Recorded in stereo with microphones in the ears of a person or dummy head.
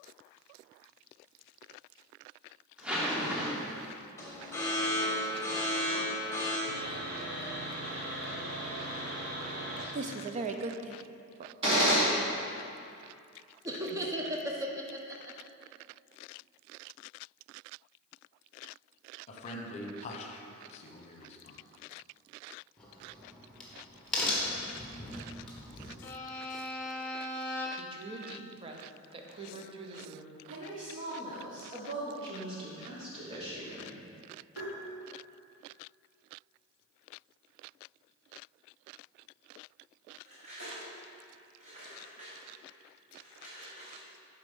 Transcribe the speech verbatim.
This was a very good thing. A friendly touch. He drew a deep breath that quivered through the room. A very small mouse, a bold just a mustache.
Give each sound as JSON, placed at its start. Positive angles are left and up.
{"t": 2.8, "sound": "a zipper", "side_deg": -5, "distance_m": 0.9}
{"t": 4.2, "sound": "an alarm", "side_deg": 15, "distance_m": 1.1}
{"t": 6.7, "sound": "sawing", "side_deg": -55, "distance_m": 1.0}
{"t": 9.9, "sound": "a woman speaking", "side_deg": -35, "distance_m": 0.5}
{"t": 11.6, "sound": "a gunshot", "side_deg": -30, "distance_m": 2.0}
{"t": 13.7, "sound": "laughter", "side_deg": -15, "distance_m": 0.8}
{"t": 19.3, "sound": "a man speaking", "side_deg": 45, "distance_m": 0.9}
{"t": 22.8, "sound": "a crack", "side_deg": 10, "distance_m": 1.2}
{"t": 26.0, "sound": "a violin", "side_deg": 15, "distance_m": 1.1}
{"t": 27.8, "sound": "a woman speaking", "side_deg": -25, "distance_m": 0.7}
{"t": 30.5, "sound": "a woman speaking", "side_deg": -45, "distance_m": 1.1}
{"t": 32.2, "sound": "a woman speaking", "side_deg": -25, "distance_m": 2.5}
{"t": 34.6, "sound": "tapping", "side_deg": -80, "distance_m": 2.5}
{"t": 40.2, "sound": "cutlery clinking", "side_deg": -45, "distance_m": 2.0}